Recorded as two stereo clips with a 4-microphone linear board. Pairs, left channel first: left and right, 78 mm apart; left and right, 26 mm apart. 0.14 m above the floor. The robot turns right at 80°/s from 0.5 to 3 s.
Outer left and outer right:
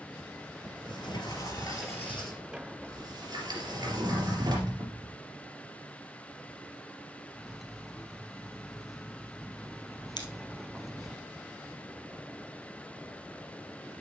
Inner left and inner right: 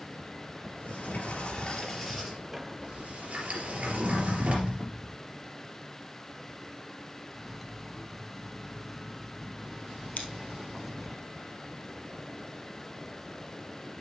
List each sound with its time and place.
0.6 s a sliding door: 45° left (ahead or behind), 3.5 m; by 5.2 s 50° right (ahead or behind), 3.5 m
7.3 s cutlery clinking: 5° right (ahead or behind), 0.7 m
10.2 s scissors: 60° left (ahead or behind), 1.7 m